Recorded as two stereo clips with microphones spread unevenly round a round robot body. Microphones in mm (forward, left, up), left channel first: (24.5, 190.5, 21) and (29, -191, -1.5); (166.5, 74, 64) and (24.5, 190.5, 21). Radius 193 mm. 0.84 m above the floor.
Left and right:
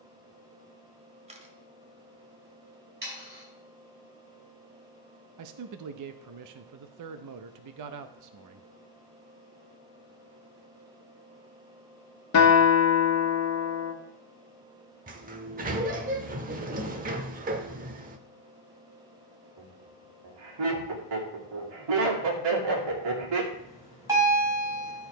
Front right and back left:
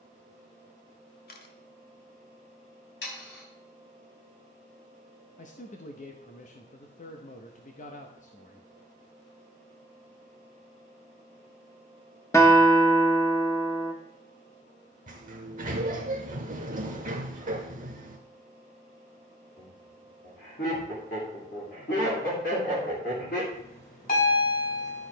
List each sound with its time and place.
1.3 s a camera shutter: 15° right, 1.4 m
3.0 s sawing: 25° right, 5.5 m
5.4 s a man speaking: 90° right, 0.5 m
12.3 s a guitar: 40° left, 1.6 m
15.1 s a sliding door: 155° right, 0.6 m
19.6 s laughter: 100° right, 2.5 m
23.5 s a bell: 5° right, 5.5 m